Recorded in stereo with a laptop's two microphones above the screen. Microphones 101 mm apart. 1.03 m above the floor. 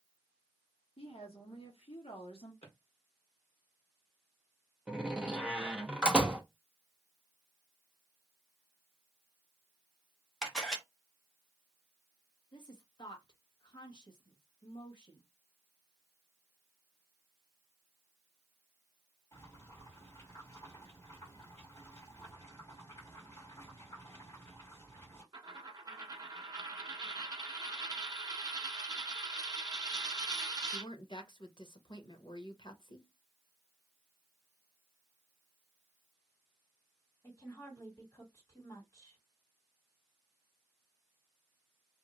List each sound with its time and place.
1.0 s a woman speaking: 70° left (ahead or behind), 1.0 m
2.6 s a drawer: 70° left (ahead or behind), 0.9 m
4.9 s a door slam: 10° right (ahead or behind), 0.6 m
10.4 s a camera shutter: 5° left (ahead or behind), 0.9 m
12.5 s a woman speaking: 50° left (ahead or behind), 1.0 m
19.3 s boiling: 25° left (ahead or behind), 1.7 m
25.3 s a dropped coin: 40° right (ahead or behind), 0.5 m
30.7 s a woman speaking: 50° left (ahead or behind), 0.8 m
37.2 s a woman speaking: 30° left (ahead or behind), 1.8 m